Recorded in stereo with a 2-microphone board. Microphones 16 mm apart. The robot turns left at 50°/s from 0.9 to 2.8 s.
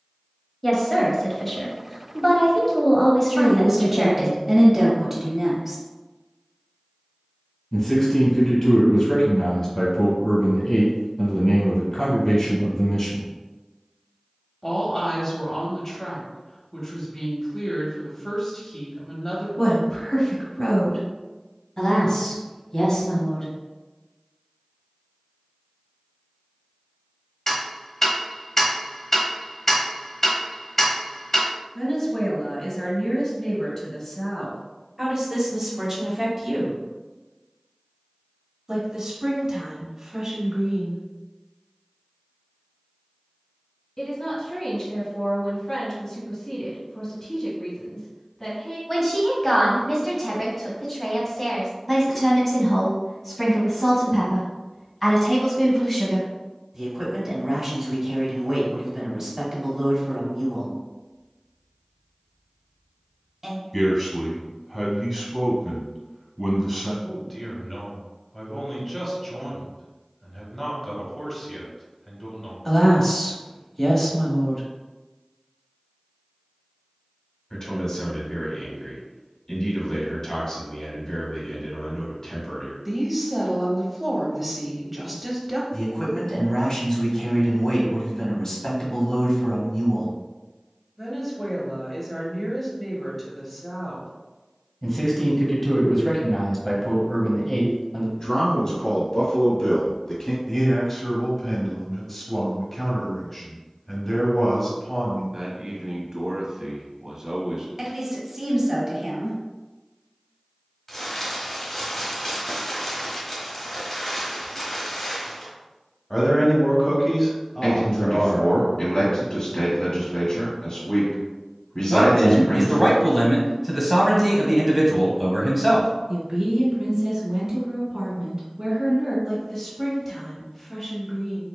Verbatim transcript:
Yes, sir, said Fisher. But I think you will always find that Mister rejected and in doubt what to do next. In sixteen fifty-two, it was recognized by Pope Urban the Eighth under the name of the Congregation of the Mission. All eyes were on the track, which was being cleared for the first heat of another. What a perfect road! Alas, yes, my lord. Venezuela is our nearest neighbor to the south. How does this misfortune affect you? Like the springtime, fresh and green. It is not strange, therefore, when French was superseded, for strategic reasons, that Hay. When she had gone, Mister Tebrick took the tray upstairs, placed the turnips in whole, sprinkled with salt and pepper, add a tablespoonful of sugar. The equipment and rations we carried in weight would have been a respectable load for a mule. And scarcely had he spoken when the sound. Oh dear, no. I've only just joined, and have not got a horse yet, and don't know. Alas, yes, my lord. Her tone had sounded very angry. Indeed, of late, her talks with me had invariably ended on a note of temper. These settle on the floor of the sea, just as duck. The equipment and rations we carried in weight would have been a respectable load for a mule. Venezuela is our nearest neighbor to the south. In sixteen fifty-two, it was recognized by Pope Urban the Eighth under. The drama was called Buffalo Bill. The king. The inexorable pendulum had swung the counter direction, and there was upon me. That evening Dorothy was always. At least it seems so to him. Are there any more cookies? eighteen twenty-four, elected to state legislature as Whig. What then is the rightful limit to the sovereignty of the individual over himself? The obedient princess went to her apartment, where her nurse. Like the springtime, fresh and green.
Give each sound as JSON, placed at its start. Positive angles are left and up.
{"t": 0.6, "sound": "a woman speaking", "side_deg": 15, "distance_m": 1.0}
{"t": 3.3, "sound": "a woman speaking", "side_deg": -25, "distance_m": 1.2}
{"t": 7.7, "sound": "a man speaking", "side_deg": 25, "distance_m": 1.5}
{"t": 14.6, "sound": "a woman speaking", "side_deg": 20, "distance_m": 1.0}
{"t": 19.6, "sound": "a woman speaking", "side_deg": 30, "distance_m": 1.4}
{"t": 21.8, "sound": "a woman speaking", "side_deg": 45, "distance_m": 1.7}
{"t": 27.5, "sound": "ticking", "side_deg": 25, "distance_m": 1.0}
{"t": 31.8, "sound": "a woman speaking", "side_deg": 35, "distance_m": 1.6}
{"t": 35.0, "sound": "a woman speaking", "side_deg": -30, "distance_m": 1.7}
{"t": 38.7, "sound": "a woman speaking", "side_deg": -45, "distance_m": 1.6}
{"t": 44.0, "sound": "a woman speaking", "side_deg": 35, "distance_m": 1.8}
{"t": 48.9, "sound": "a woman speaking", "side_deg": 5, "distance_m": 1.4}
{"t": 51.9, "sound": "a woman speaking", "side_deg": 10, "distance_m": 1.3}
{"t": 56.7, "sound": "a man speaking", "side_deg": -25, "distance_m": 1.8}
{"t": 63.7, "sound": "a man speaking", "side_deg": 5, "distance_m": 1.2}
{"t": 67.0, "sound": "a man speaking", "side_deg": 10, "distance_m": 1.1}
{"t": 72.7, "sound": "a woman speaking", "side_deg": 20, "distance_m": 1.1}
{"t": 77.5, "sound": "a man speaking", "side_deg": 40, "distance_m": 1.8}
{"t": 82.8, "sound": "a woman speaking", "side_deg": 0, "distance_m": 0.9}
{"t": 85.7, "sound": "a man speaking", "side_deg": 40, "distance_m": 1.7}
{"t": 91.0, "sound": "a woman speaking", "side_deg": 10, "distance_m": 1.4}
{"t": 94.8, "sound": "a man speaking", "side_deg": 10, "distance_m": 1.2}
{"t": 98.2, "sound": "a man speaking", "side_deg": 45, "distance_m": 1.6}
{"t": 100.5, "sound": "a man speaking", "side_deg": 10, "distance_m": 1.2}
{"t": 105.3, "sound": "a man speaking", "side_deg": -45, "distance_m": 1.2}
{"t": 107.8, "sound": "a woman speaking", "side_deg": -25, "distance_m": 1.4}
{"t": 110.9, "sound": "crumpling", "side_deg": 20, "distance_m": 1.6}
{"t": 116.1, "sound": "a man speaking", "side_deg": 5, "distance_m": 1.2}
{"t": 117.6, "sound": "a man speaking", "side_deg": 50, "distance_m": 1.7}
{"t": 121.9, "sound": "a man speaking", "side_deg": 0, "distance_m": 1.1}
{"t": 126.1, "sound": "a woman speaking", "side_deg": -40, "distance_m": 2.0}
{"t": 129.2, "sound": "a woman speaking", "side_deg": 10, "distance_m": 1.2}